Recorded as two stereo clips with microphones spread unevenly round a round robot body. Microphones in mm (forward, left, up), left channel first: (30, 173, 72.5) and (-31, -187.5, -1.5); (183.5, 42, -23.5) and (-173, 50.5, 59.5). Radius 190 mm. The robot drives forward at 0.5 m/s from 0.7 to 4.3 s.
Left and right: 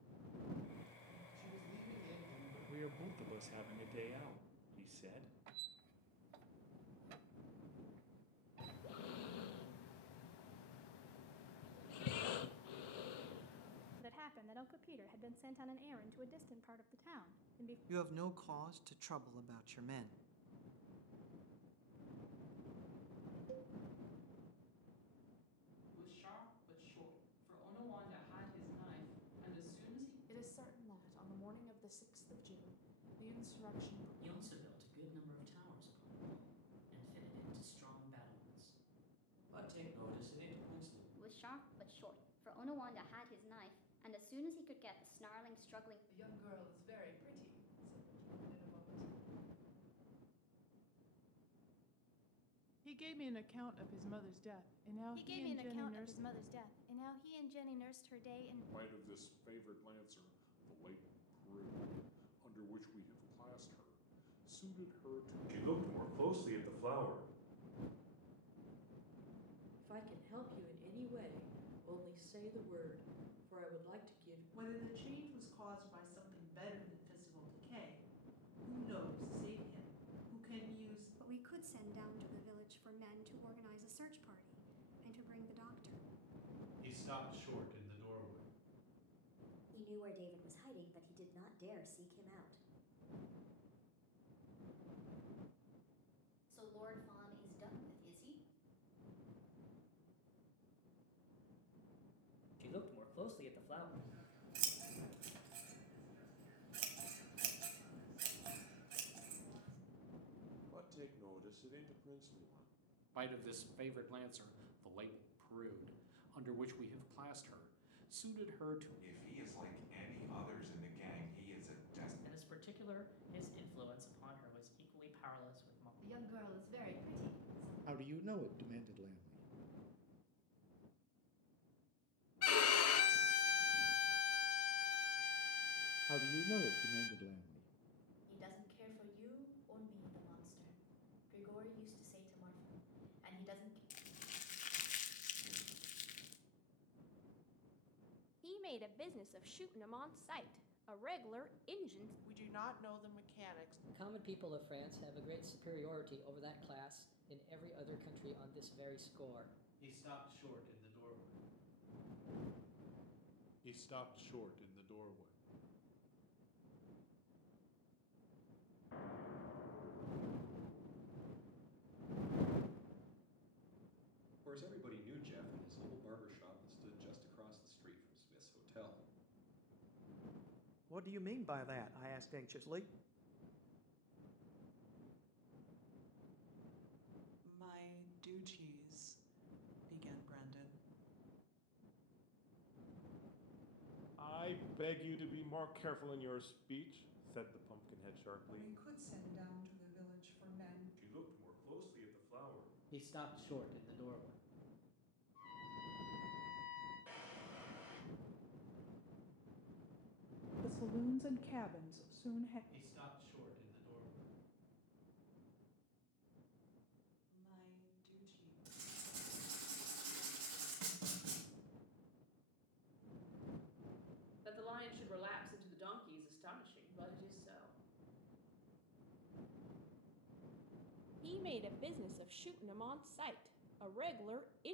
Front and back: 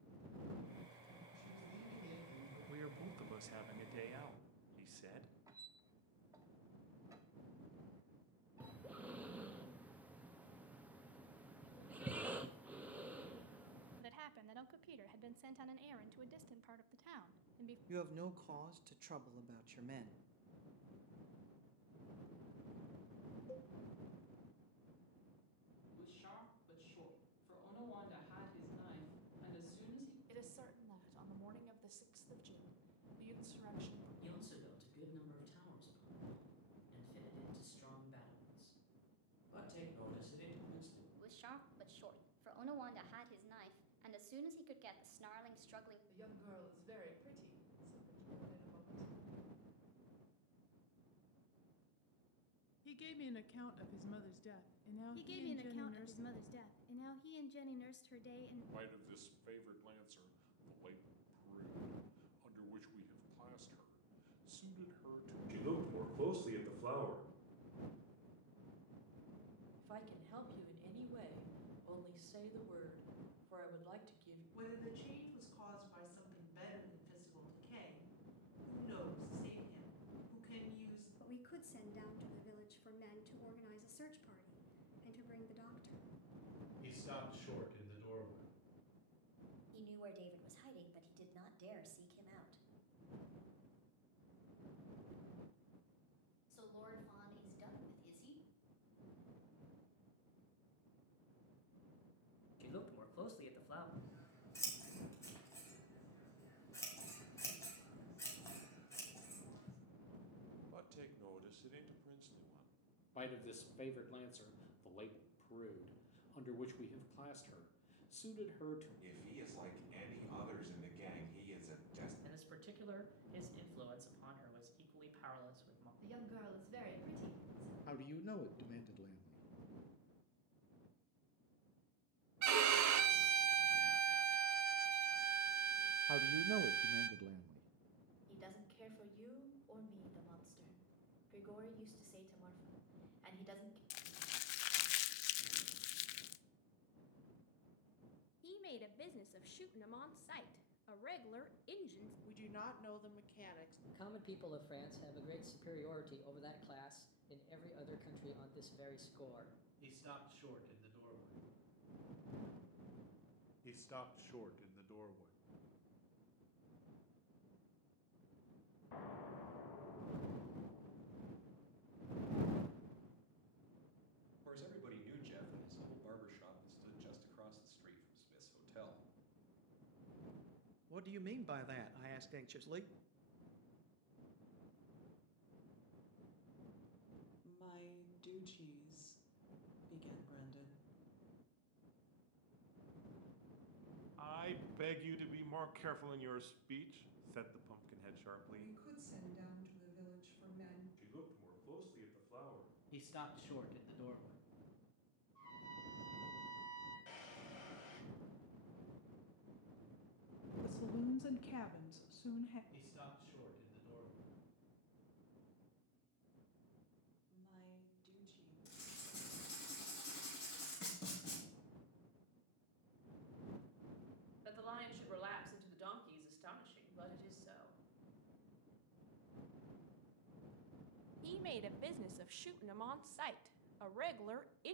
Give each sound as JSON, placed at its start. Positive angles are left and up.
{"t": 1.4, "sound": "a man speaking", "azimuth_deg": -20, "distance_m": 8.0}
{"t": 2.7, "sound": "a man speaking", "azimuth_deg": -130, "distance_m": 0.9}
{"t": 5.5, "sound": "a squeak", "azimuth_deg": -100, "distance_m": 0.6}
{"t": 8.6, "sound": "breathing", "azimuth_deg": 85, "distance_m": 1.0}
{"t": 14.0, "sound": "a woman speaking", "azimuth_deg": -170, "distance_m": 0.8}
{"t": 17.9, "sound": "a man speaking", "azimuth_deg": -110, "distance_m": 0.5}
{"t": 23.5, "sound": "a cowbell", "azimuth_deg": -70, "distance_m": 1.0}
{"t": 25.9, "sound": "a woman speaking", "azimuth_deg": 35, "distance_m": 5.5}
{"t": 30.3, "sound": "a woman speaking", "azimuth_deg": 165, "distance_m": 1.8}
{"t": 34.2, "sound": "a man speaking", "azimuth_deg": -65, "distance_m": 4.5}
{"t": 39.5, "sound": "a man speaking", "azimuth_deg": -60, "distance_m": 5.0}
{"t": 41.2, "sound": "a woman speaking", "azimuth_deg": 170, "distance_m": 1.5}
{"t": 46.1, "sound": "a woman speaking", "azimuth_deg": 95, "distance_m": 3.5}
{"t": 52.9, "sound": "a woman speaking", "azimuth_deg": -25, "distance_m": 0.6}
{"t": 55.1, "sound": "a woman speaking", "azimuth_deg": 55, "distance_m": 1.0}
{"t": 58.7, "sound": "a man speaking", "azimuth_deg": 165, "distance_m": 1.7}
{"t": 65.5, "sound": "a man speaking", "azimuth_deg": -110, "distance_m": 2.5}
{"t": 69.8, "sound": "a woman speaking", "azimuth_deg": -165, "distance_m": 2.5}
{"t": 74.5, "sound": "a woman speaking", "azimuth_deg": -20, "distance_m": 8.0}
{"t": 81.2, "sound": "a woman speaking", "azimuth_deg": -60, "distance_m": 1.3}
{"t": 86.8, "sound": "a man speaking", "azimuth_deg": -60, "distance_m": 7.0}
{"t": 89.7, "sound": "a woman speaking", "azimuth_deg": 180, "distance_m": 2.0}
{"t": 96.5, "sound": "a woman speaking", "azimuth_deg": -5, "distance_m": 4.5}
{"t": 102.6, "sound": "a man speaking", "azimuth_deg": 5, "distance_m": 1.5}
{"t": 104.0, "sound": "scissors", "azimuth_deg": -85, "distance_m": 2.0}
{"t": 110.7, "sound": "a man speaking", "azimuth_deg": -175, "distance_m": 1.1}
{"t": 113.2, "sound": "a man speaking", "azimuth_deg": -70, "distance_m": 1.3}
{"t": 119.0, "sound": "a man speaking", "azimuth_deg": 100, "distance_m": 5.0}
{"t": 122.2, "sound": "a man speaking", "azimuth_deg": 125, "distance_m": 1.8}
{"t": 126.0, "sound": "a woman speaking", "azimuth_deg": -130, "distance_m": 1.7}
{"t": 127.9, "sound": "a man speaking", "azimuth_deg": -45, "distance_m": 0.8}
{"t": 132.4, "sound": "a violin", "azimuth_deg": 135, "distance_m": 1.1}
{"t": 136.1, "sound": "a man speaking", "azimuth_deg": 155, "distance_m": 0.6}
{"t": 138.3, "sound": "a woman speaking", "azimuth_deg": 85, "distance_m": 8.0}
{"t": 143.9, "sound": "crumpling", "azimuth_deg": 20, "distance_m": 0.5}
{"t": 148.4, "sound": "a woman speaking", "azimuth_deg": -25, "distance_m": 0.7}
{"t": 152.2, "sound": "a woman speaking", "azimuth_deg": 60, "distance_m": 1.2}
{"t": 153.9, "sound": "a man speaking", "azimuth_deg": -50, "distance_m": 0.9}
{"t": 159.8, "sound": "a man speaking", "azimuth_deg": 130, "distance_m": 4.5}
{"t": 163.6, "sound": "a man speaking", "azimuth_deg": 0, "distance_m": 1.0}
{"t": 168.9, "sound": "an explosion", "azimuth_deg": 25, "distance_m": 1.4}
{"t": 174.4, "sound": "a man speaking", "azimuth_deg": -175, "distance_m": 3.0}
{"t": 180.9, "sound": "a man speaking", "azimuth_deg": -130, "distance_m": 0.6}
{"t": 187.4, "sound": "a woman speaking", "azimuth_deg": -75, "distance_m": 1.1}
{"t": 194.2, "sound": "a man speaking", "azimuth_deg": 165, "distance_m": 0.8}
{"t": 198.5, "sound": "a woman speaking", "azimuth_deg": -110, "distance_m": 4.5}
{"t": 201.0, "sound": "a man speaking", "azimuth_deg": -80, "distance_m": 4.5}
{"t": 202.9, "sound": "a man speaking", "azimuth_deg": -5, "distance_m": 1.1}
{"t": 205.3, "sound": "a trumpet", "azimuth_deg": 80, "distance_m": 6.5}
{"t": 207.1, "sound": "a drawer", "azimuth_deg": -15, "distance_m": 2.5}
{"t": 210.6, "sound": "a woman speaking", "azimuth_deg": -10, "distance_m": 0.7}
{"t": 212.7, "sound": "a man speaking", "azimuth_deg": -55, "distance_m": 7.0}
{"t": 217.3, "sound": "a woman speaking", "azimuth_deg": 100, "distance_m": 5.0}
{"t": 218.7, "sound": "writing", "azimuth_deg": -65, "distance_m": 7.0}
{"t": 224.4, "sound": "a woman speaking", "azimuth_deg": -175, "distance_m": 3.5}
{"t": 231.2, "sound": "a woman speaking", "azimuth_deg": -160, "distance_m": 0.7}